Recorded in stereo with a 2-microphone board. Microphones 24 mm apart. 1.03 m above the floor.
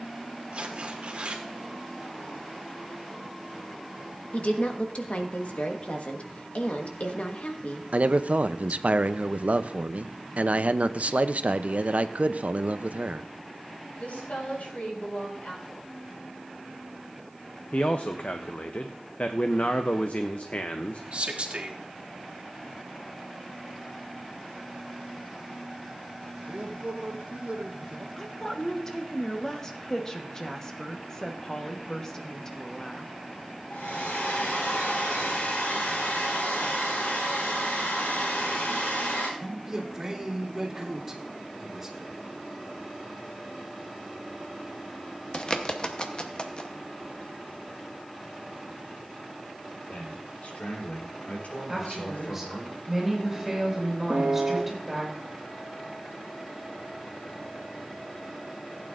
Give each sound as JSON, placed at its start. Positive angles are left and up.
{"t": 0.5, "sound": "tearing paper", "side_deg": -55, "distance_m": 1.4}
{"t": 4.3, "sound": "a woman speaking", "side_deg": 60, "distance_m": 1.2}
{"t": 7.9, "sound": "a man speaking", "side_deg": -70, "distance_m": 0.5}
{"t": 14.0, "sound": "a woman speaking", "side_deg": 75, "distance_m": 4.5}
{"t": 17.7, "sound": "a man speaking", "side_deg": 70, "distance_m": 0.5}
{"t": 21.1, "sound": "a man speaking", "side_deg": -55, "distance_m": 1.4}
{"t": 26.5, "sound": "a man speaking", "side_deg": -75, "distance_m": 1.3}
{"t": 28.2, "sound": "a woman speaking", "side_deg": 25, "distance_m": 1.1}
{"t": 33.7, "sound": "a hair dryer", "side_deg": 85, "distance_m": 4.5}
{"t": 39.4, "sound": "a man speaking", "side_deg": -15, "distance_m": 3.0}
{"t": 45.3, "sound": "a bird", "side_deg": 40, "distance_m": 0.8}
{"t": 49.9, "sound": "a man speaking", "side_deg": 80, "distance_m": 3.5}
{"t": 51.7, "sound": "a woman speaking", "side_deg": -5, "distance_m": 5.5}
{"t": 54.1, "sound": "a piano", "side_deg": -65, "distance_m": 1.2}